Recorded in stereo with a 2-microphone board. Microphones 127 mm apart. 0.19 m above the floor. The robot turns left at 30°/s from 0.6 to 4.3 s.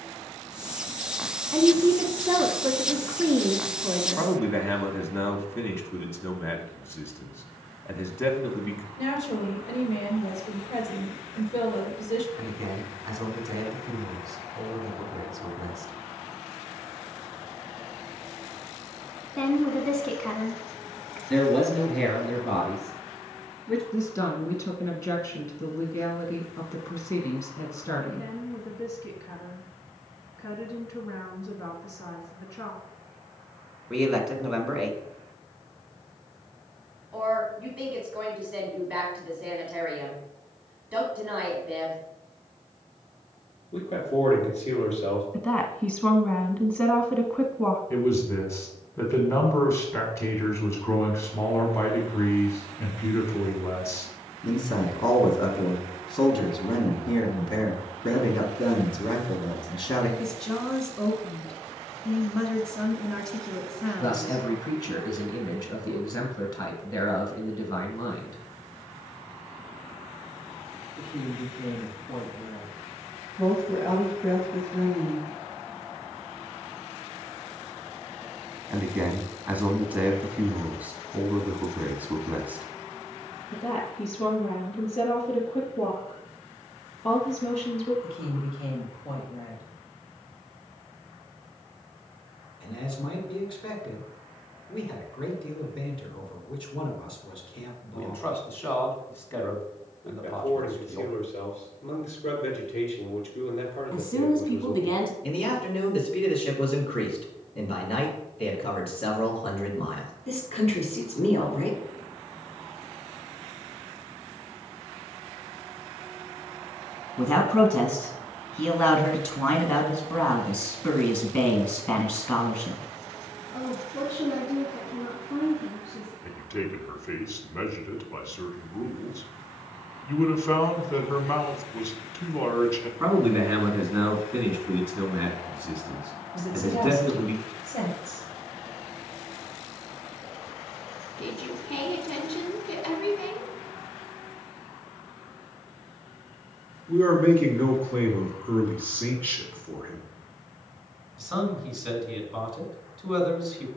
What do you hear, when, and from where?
1.5 s a woman speaking: 15° right (ahead or behind), 1.0 m; by 4.3 s 10° right (ahead or behind), 1.0 m
4.2 s a man speaking: 20° left (ahead or behind), 1.0 m
9.0 s a woman speaking: 60° left (ahead or behind), 2 m
12.4 s a man speaking: 30° right (ahead or behind), 1.2 m
19.4 s a woman speaking: 5° left (ahead or behind), 1.6 m
21.3 s a man speaking: 5° left (ahead or behind), 1.7 m
23.9 s a woman speaking: 30° left (ahead or behind), 1.8 m
28.2 s a woman speaking: 25° left (ahead or behind), 2 m
33.9 s a man speaking: 5° right (ahead or behind), 1.4 m
37.1 s a woman speaking: 10° right (ahead or behind), 1.5 m
43.7 s a man speaking: 65° left (ahead or behind), 2.5 m
45.3 s a woman speaking: 10° left (ahead or behind), 1.3 m
47.9 s a man speaking: 20° left (ahead or behind), 1.4 m
54.4 s a man speaking: 40° left (ahead or behind), 1.5 m
60.2 s a woman speaking: 5° left (ahead or behind), 1.5 m
64.0 s a man speaking: 35° left (ahead or behind), 1.6 m
71.0 s a woman speaking: 35° left (ahead or behind), 2.5 m
73.4 s a woman speaking: 5° left (ahead or behind), 2.5 m
78.7 s a man speaking: 10° right (ahead or behind), 1.1 m
83.5 s a woman speaking: 50° left (ahead or behind), 3 m
88.0 s a woman speaking: 40° left (ahead or behind), 3.5 m
92.6 s a man speaking: 45° left (ahead or behind), 2 m
98.0 s a man speaking: 20° left (ahead or behind), 1.4 m
100.0 s a man speaking: 65° left (ahead or behind), 3 m
103.9 s a woman speaking: 35° left (ahead or behind), 1.9 m
105.2 s a man speaking: 50° left (ahead or behind), 2 m
110.3 s a woman speaking: 55° left (ahead or behind), 2.5 m
117.2 s a man speaking: 20° left (ahead or behind), 1.7 m
123.5 s a woman speaking: 25° left (ahead or behind), 2 m
126.2 s a man speaking: 25° left (ahead or behind), 1.0 m
133.0 s a man speaking: 10° right (ahead or behind), 2.0 m
136.3 s a woman speaking: 60° left (ahead or behind), 2.5 m
141.2 s a woman speaking: 50° left (ahead or behind), 1.9 m
146.9 s a man speaking: 15° left (ahead or behind), 1.7 m
151.2 s a man speaking: 5° right (ahead or behind), 1.9 m